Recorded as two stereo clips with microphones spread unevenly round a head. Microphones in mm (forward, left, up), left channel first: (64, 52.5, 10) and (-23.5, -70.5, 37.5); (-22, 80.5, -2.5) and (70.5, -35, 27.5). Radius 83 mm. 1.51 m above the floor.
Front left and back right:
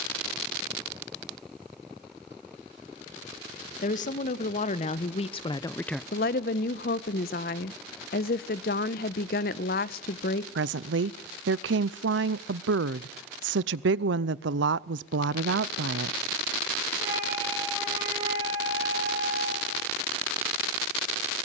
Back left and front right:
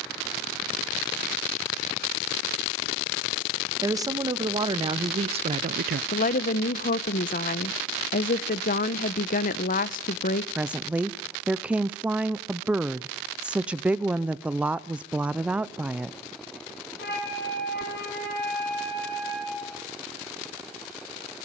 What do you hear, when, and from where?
3.8 s a woman speaking: 15° left, 1.9 m; by 6.0 s 40° right, 0.5 m
6.1 s a woman speaking: 95° left, 0.9 m
10.6 s a woman speaking: 135° right, 0.6 m
17.0 s a flute: 165° left, 6.5 m